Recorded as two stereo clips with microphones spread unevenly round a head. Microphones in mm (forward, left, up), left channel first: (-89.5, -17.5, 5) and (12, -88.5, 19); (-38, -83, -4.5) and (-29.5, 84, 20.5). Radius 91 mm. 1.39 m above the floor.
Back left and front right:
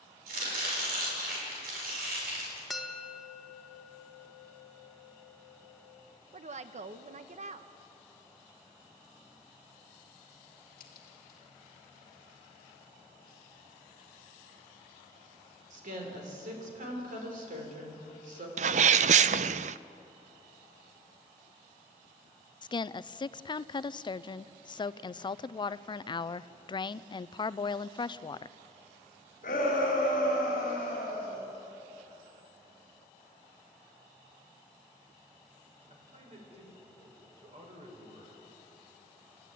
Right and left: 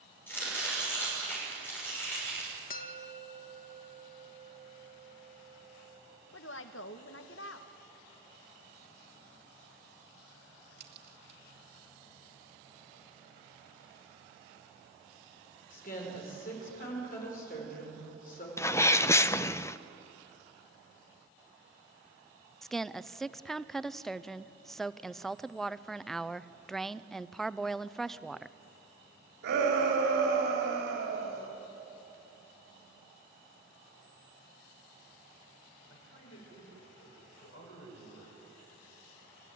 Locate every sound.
0.3 s chopping: 15° right, 6 m
2.7 s a bell: 125° right, 1.7 m
6.3 s a woman speaking: 60° right, 1.1 m
10.8 s a crack: 105° left, 2 m
15.7 s a woman speaking: 45° right, 4.5 m
18.6 s a sneeze: 15° right, 0.5 m
22.6 s a woman speaking: 175° right, 0.5 m
29.4 s a shout: 100° left, 4 m
35.9 s a man speaking: 70° right, 6.5 m